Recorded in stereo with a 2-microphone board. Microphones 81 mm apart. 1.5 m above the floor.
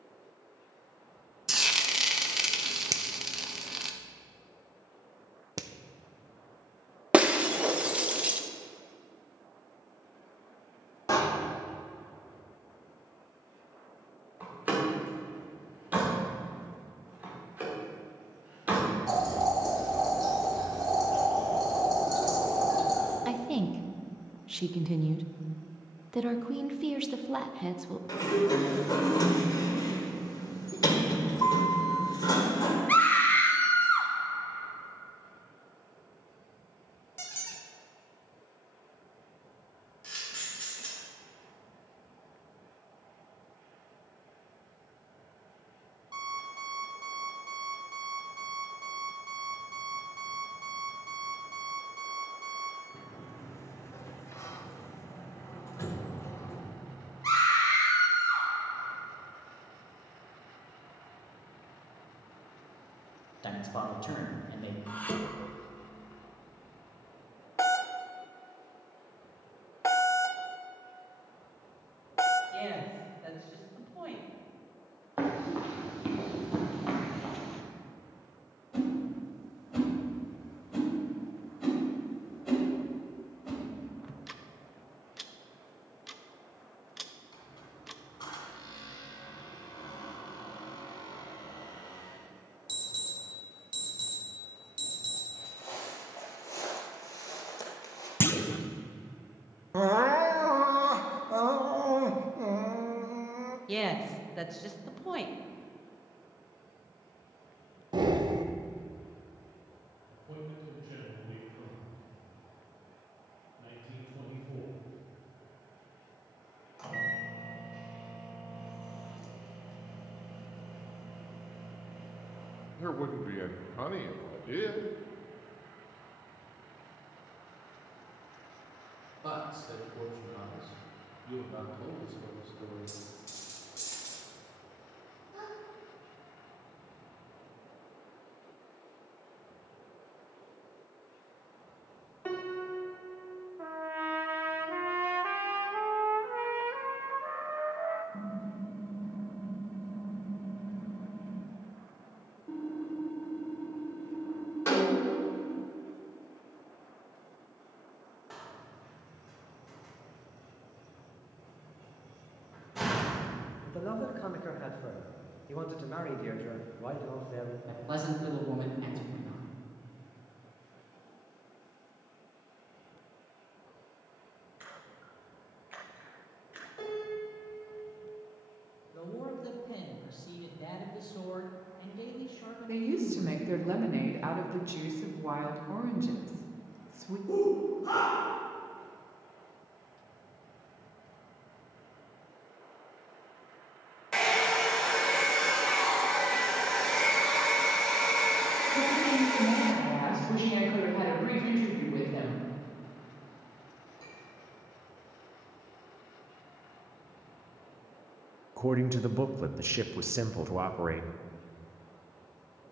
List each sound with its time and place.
1.5 s frying: 5° right (ahead or behind), 0.9 m
2.9 s a finger snap: 45° right (ahead or behind), 0.6 m
7.1 s breaking glass: 15° right (ahead or behind), 0.7 m
11.1 s a door slam: 45° left (ahead or behind), 1.9 m
14.4 s a door slam: 20° right (ahead or behind), 2.5 m
19.1 s boiling: 50° right (ahead or behind), 3.5 m
23.2 s a woman speaking: 5° right (ahead or behind), 0.7 m
28.1 s a sliding door: 55° left (ahead or behind), 1.7 m
32.9 s a scream: 20° left (ahead or behind), 1.1 m
37.2 s a squeak: 30° left (ahead or behind), 1.4 m
40.0 s a camera shutter: 15° left (ahead or behind), 4 m
46.1 s an alarm clock: 70° right (ahead or behind), 2.5 m
52.9 s a sliding door: 35° left (ahead or behind), 0.8 m
57.2 s a scream: 50° left (ahead or behind), 2.5 m
63.4 s a man speaking: 70° left (ahead or behind), 1.4 m
64.9 s dishes clattering: 20° left (ahead or behind), 0.6 m
67.6 s a doorbell: 35° left (ahead or behind), 0.6 m
72.5 s a woman speaking: 25° right (ahead or behind), 4 m
75.2 s running footsteps: 25° right (ahead or behind), 2.5 m; by 77.6 s 5° left (ahead or behind), 1.8 m
78.7 s a whoosh: 5° left (ahead or behind), 3 m
84.0 s ticking: centre (ahead or behind), 0.6 m
87.3 s a squeak: 65° left (ahead or behind), 2.5 m
92.7 s an alarm: 85° right, 2 m
95.3 s footsteps: 30° left (ahead or behind), 2.5 m; by 98.1 s 45° left (ahead or behind), 2 m
98.2 s a clunk: 30° left (ahead or behind), 0.6 m
99.7 s crying: 35° right (ahead or behind), 0.5 m
103.7 s a woman speaking: 5° left (ahead or behind), 0.9 m
107.9 s breathing: 65° right (ahead or behind), 0.6 m
110.1 s a man speaking: 75° right (ahead or behind), 2.5 m
116.8 s a microwave: 10° right (ahead or behind), 1.8 m
122.8 s a man speaking: 25° left (ahead or behind), 0.8 m
129.2 s a man speaking: 80° right, 2.5 m
132.9 s a dropped coin: 35° left (ahead or behind), 4 m
135.3 s a gasp: 70° right (ahead or behind), 2.5 m
142.2 s a piano: 20° left (ahead or behind), 1.1 m
143.6 s a trumpet: 25° right (ahead or behind), 0.8 m
148.1 s typing on a keyboard: 20° left (ahead or behind), 0.9 m
154.7 s a snare drum: 30° left (ahead or behind), 3 m
158.3 s a door slam: centre (ahead or behind), 1.0 m
163.6 s a man speaking: 20° left (ahead or behind), 1.3 m
167.7 s a man speaking: 80° right, 2.5 m
174.6 s a splash: 25° right (ahead or behind), 1.9 m
176.8 s a piano: 65° left (ahead or behind), 2.5 m
178.9 s a man speaking: 60° left (ahead or behind), 1.5 m
182.7 s a woman speaking: 35° right (ahead or behind), 1.3 m
187.3 s a shout: 50° left (ahead or behind), 0.8 m
194.1 s a hair dryer: 10° left (ahead or behind), 1.1 m
198.7 s a woman speaking: 75° left (ahead or behind), 3.5 m
204.0 s a clink: 55° left (ahead or behind), 2.5 m
208.6 s a man speaking: 35° right (ahead or behind), 0.5 m